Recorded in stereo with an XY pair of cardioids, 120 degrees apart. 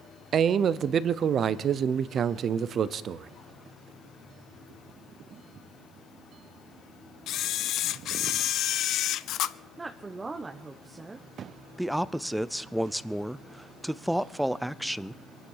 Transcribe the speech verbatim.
Aim of the biblical writers in recounting the flood story. Not for long, I hope, sir. The opposites, once more, to thoughtful action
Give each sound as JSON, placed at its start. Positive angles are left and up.
{"t": 0.3, "sound": "a man speaking", "azimuth_deg": -45, "distance_m": 0.8}
{"t": 7.3, "sound": "a camera shutter", "azimuth_deg": 65, "distance_m": 0.6}
{"t": 9.8, "sound": "a woman speaking", "azimuth_deg": -20, "distance_m": 1.0}
{"t": 11.8, "sound": "a man speaking", "azimuth_deg": -5, "distance_m": 0.5}